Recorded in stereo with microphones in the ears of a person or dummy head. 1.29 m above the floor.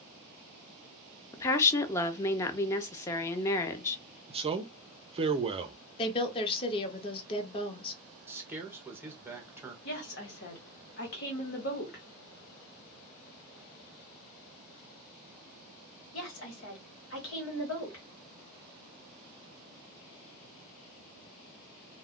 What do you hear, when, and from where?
1.3 s a woman speaking: 15° left (ahead or behind), 0.5 m
4.3 s a man speaking: 25° right (ahead or behind), 0.5 m
6.0 s a woman speaking: 30° left (ahead or behind), 0.8 m
8.3 s a man speaking: 10° right (ahead or behind), 0.7 m
9.8 s a woman speaking: 55° left (ahead or behind), 1.1 m
16.1 s a woman speaking: 70° left (ahead or behind), 1.4 m